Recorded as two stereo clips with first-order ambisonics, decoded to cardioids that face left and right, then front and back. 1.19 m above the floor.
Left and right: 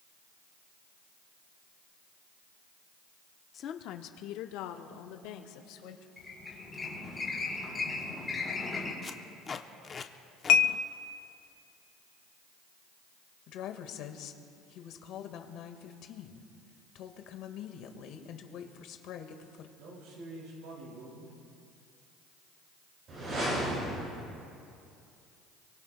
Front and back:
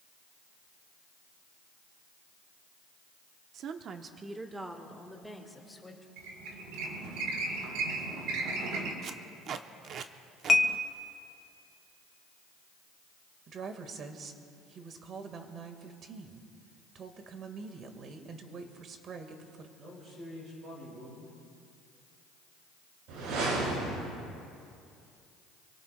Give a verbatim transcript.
Sometimes Peter dawdled on the banks of Switch. The driver says he was called about nine fifteen, told to come immediately and to wait for Sprague at the foot. No serious body wound.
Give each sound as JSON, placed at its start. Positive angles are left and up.
{"t": 3.5, "sound": "a woman speaking", "azimuth_deg": 145, "distance_m": 0.7}
{"t": 6.2, "sound": "a squeak", "azimuth_deg": 170, "distance_m": 3.5}
{"t": 9.0, "sound": "tape being pulled", "azimuth_deg": 150, "distance_m": 0.7}
{"t": 10.5, "sound": "dishes clattering", "azimuth_deg": 70, "distance_m": 0.7}
{"t": 13.5, "sound": "a woman speaking", "azimuth_deg": 125, "distance_m": 1.5}
{"t": 19.8, "sound": "a man speaking", "azimuth_deg": -115, "distance_m": 5.5}
{"t": 23.1, "sound": "a whoosh", "azimuth_deg": -150, "distance_m": 5.0}